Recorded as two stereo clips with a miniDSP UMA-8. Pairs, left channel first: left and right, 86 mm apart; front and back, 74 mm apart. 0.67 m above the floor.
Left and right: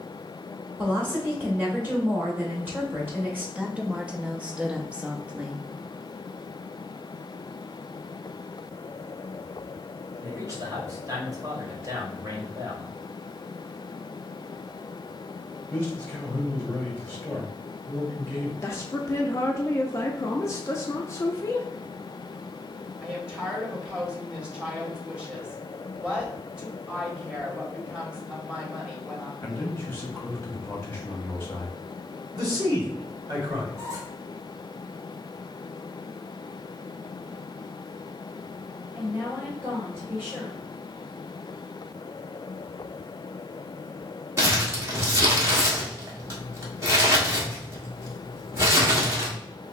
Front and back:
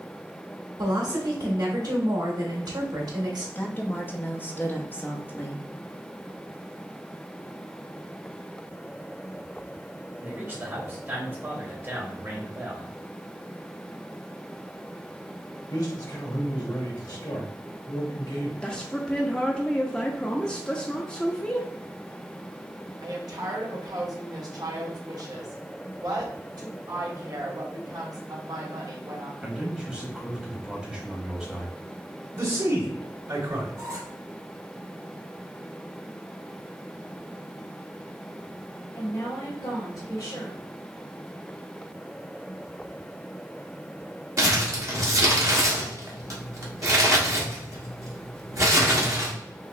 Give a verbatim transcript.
Philosophy can never do more than interpret and ex- Doctor Martineau stood up softly. They reached the house. Diamond's father got down and rang the bell. Missus Calhoun was ready to start. Morgan gave... That's repent heartily if thy promise does not, Sophia? I am tired of opposing this child's wishes. What do I care what becomes of my money when I... And didn't you sit close to the politician on your side? The sea! I cried. And now I am gone, to be sure.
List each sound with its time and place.
0.8 s a woman speaking: 155° right, 2 m
3.5 s a woman speaking: 30° right, 0.8 m
10.2 s a man speaking: 125° right, 1.6 m
15.7 s a man speaking: 25° left, 1.8 m
18.6 s a woman speaking: 70° left, 0.6 m
23.0 s a woman speaking: 170° right, 1.6 m
29.4 s a man speaking: 110° left, 1.1 m
32.4 s a man speaking: 135° right, 2 m
33.8 s a squeak: 135° right, 1.6 m
39.0 s a woman speaking: 10° right, 1.6 m
44.4 s crumpling: 140° right, 1.4 m